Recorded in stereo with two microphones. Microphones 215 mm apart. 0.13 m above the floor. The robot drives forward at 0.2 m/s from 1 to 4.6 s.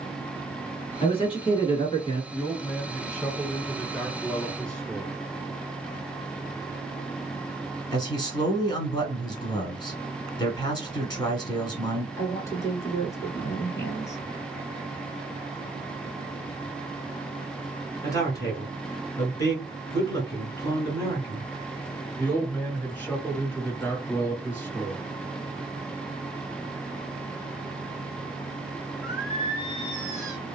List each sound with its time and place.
1.0 s a man speaking: 25° left (ahead or behind), 1.1 m
2.3 s a man speaking: 5° left (ahead or behind), 1.1 m
7.9 s a man speaking: 20° left (ahead or behind), 1.1 m
12.2 s a woman speaking: 15° left (ahead or behind), 2.5 m
18.0 s a man speaking: 15° left (ahead or behind), 1.6 m
22.2 s a man speaking: 10° left (ahead or behind), 2 m
29.0 s singing: 15° right (ahead or behind), 2 m